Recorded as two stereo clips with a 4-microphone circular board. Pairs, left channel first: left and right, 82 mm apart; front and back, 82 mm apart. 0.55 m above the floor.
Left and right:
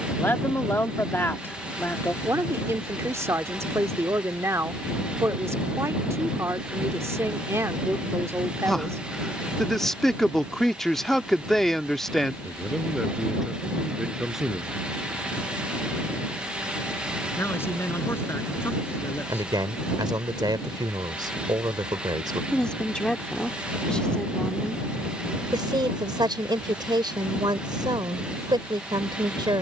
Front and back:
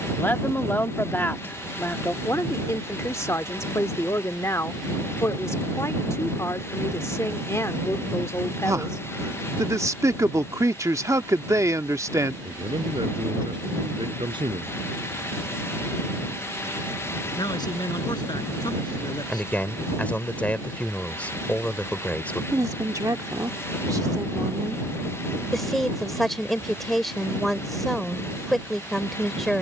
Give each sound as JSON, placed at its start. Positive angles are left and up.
{"t": 0.2, "sound": "a woman speaking", "azimuth_deg": 45}
{"t": 2.2, "sound": "a woman speaking", "azimuth_deg": -45}
{"t": 8.7, "sound": "a man speaking", "azimuth_deg": 175}
{"t": 12.4, "sound": "a man speaking", "azimuth_deg": -175}
{"t": 17.4, "sound": "a man speaking", "azimuth_deg": 30}
{"t": 19.3, "sound": "a man speaking", "azimuth_deg": -70}
{"t": 22.5, "sound": "a woman speaking", "azimuth_deg": 165}
{"t": 25.5, "sound": "a woman speaking", "azimuth_deg": -85}